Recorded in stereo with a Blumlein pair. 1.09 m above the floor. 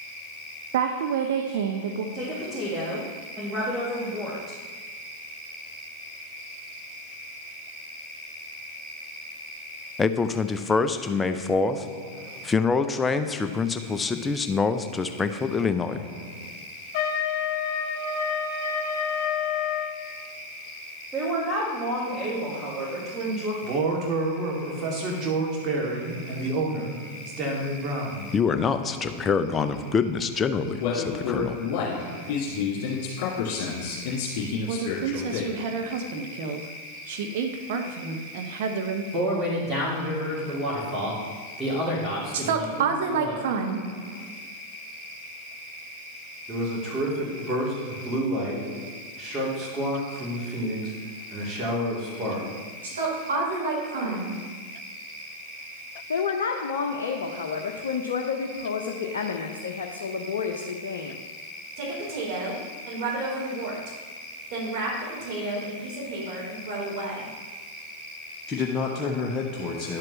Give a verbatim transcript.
Back the way they came, the book. Take a potato and rub it over a wart. April twenty-first to May fourth, funeral train through principal cities north to Springfield, Illinois. They were not long able, however, to enjoy. Aboard her were Professor George Berry and the owner, Stanley Brown. You are not such a paragon of goodness generally, what said the colonel. Light is used in its proper sense in speaking of well, spiritual things. The princess who had her husband killed. She ate part of him and had the rem- Four waded down the river to the waterfall. The other dogs It felt oddly like crime. There was a terrific burst of blue light, a sharp squawk from the phoenix, and a shower of sparks. It felt oddly like crime. They were not long able, however, to enjoy the repose of the eminence they had so laboriously gained. Take a potato and rub it over the wart. Then wrap the potato in a piece of paper and throw it away. She did not turn her head towards him.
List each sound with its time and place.
0.7 s a woman speaking: 55° right, 0.6 m
2.1 s a woman speaking: 15° right, 2.5 m
10.0 s a man speaking: 15° left, 0.5 m
16.9 s a trumpet: 40° left, 2 m
21.1 s a woman speaking: 20° right, 4 m
23.6 s a man speaking: 35° right, 2.5 m
28.3 s a man speaking: 20° left, 0.5 m
30.8 s a man speaking: 50° left, 2.5 m
34.7 s a woman speaking: 50° right, 0.9 m
39.1 s a man speaking: 15° right, 3 m
42.3 s a woman speaking: 55° right, 1.1 m
46.5 s a man speaking: 25° right, 3 m
52.8 s a woman speaking: 70° right, 4 m
56.1 s a woman speaking: 65° left, 0.7 m
61.8 s a woman speaking: 40° right, 4 m
68.5 s a man speaking: 20° left, 0.9 m